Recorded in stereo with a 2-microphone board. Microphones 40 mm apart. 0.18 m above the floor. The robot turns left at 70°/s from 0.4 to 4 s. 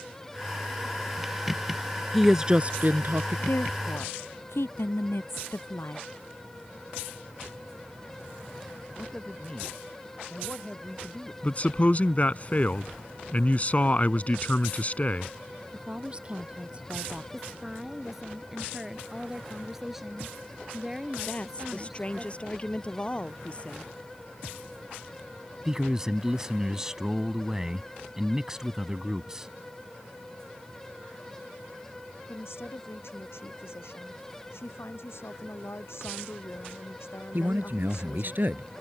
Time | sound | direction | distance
2.1 | a woman speaking | straight ahead | ?
3.5 | a woman speaking | 125° left | ?
8.9 | a man speaking | 15° left (ahead or behind) | ?
11.4 | a man speaking | 35° left (ahead or behind) | ?
15.7 | a woman speaking | 25° right (ahead or behind) | ?
17.3 | a woman speaking | 10° right (ahead or behind) | ?
21.3 | a woman speaking | 30° left (ahead or behind) | ?
25.6 | a man speaking | 15° right (ahead or behind) | ?
32.3 | a woman speaking | 80° left | ?
37.3 | a man speaking | 55° right (ahead or behind) | ?